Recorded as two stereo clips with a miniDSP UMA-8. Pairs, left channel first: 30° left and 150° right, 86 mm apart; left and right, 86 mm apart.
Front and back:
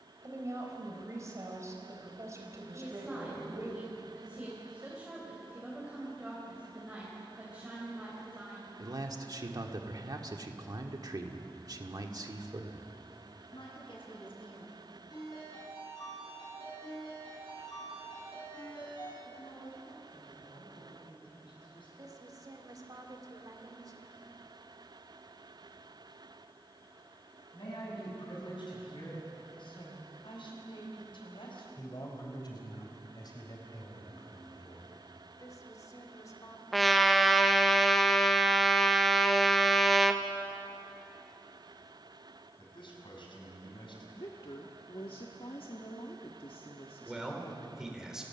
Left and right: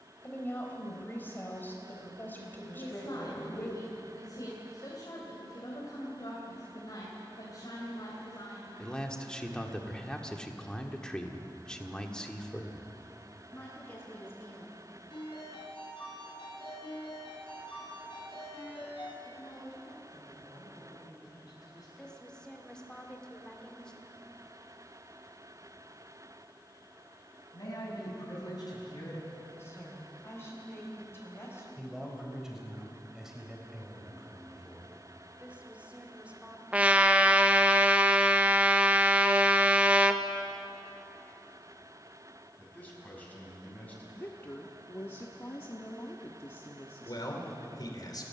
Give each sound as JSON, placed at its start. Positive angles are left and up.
{"t": 0.2, "sound": "a woman speaking", "azimuth_deg": 155, "distance_m": 4.0}
{"t": 2.7, "sound": "a woman speaking", "azimuth_deg": 130, "distance_m": 4.0}
{"t": 8.8, "sound": "a man speaking", "azimuth_deg": 170, "distance_m": 1.7}
{"t": 13.5, "sound": "a woman speaking", "azimuth_deg": 25, "distance_m": 8.5}
{"t": 15.1, "sound": "a ringtone", "azimuth_deg": 65, "distance_m": 7.5}
{"t": 19.2, "sound": "a woman speaking", "azimuth_deg": 45, "distance_m": 8.0}
{"t": 22.0, "sound": "a woman speaking", "azimuth_deg": 170, "distance_m": 2.5}
{"t": 27.5, "sound": "a man speaking", "azimuth_deg": 50, "distance_m": 7.5}
{"t": 29.6, "sound": "a woman speaking", "azimuth_deg": 30, "distance_m": 5.0}
{"t": 31.8, "sound": "a man speaking", "azimuth_deg": -5, "distance_m": 4.0}
{"t": 35.4, "sound": "a woman speaking", "azimuth_deg": -15, "distance_m": 2.5}
{"t": 36.7, "sound": "a trumpet", "azimuth_deg": -60, "distance_m": 0.9}
{"t": 42.6, "sound": "a man speaking", "azimuth_deg": 20, "distance_m": 5.0}
{"t": 44.1, "sound": "a woman speaking", "azimuth_deg": 30, "distance_m": 1.2}
{"t": 47.0, "sound": "a man speaking", "azimuth_deg": 125, "distance_m": 3.0}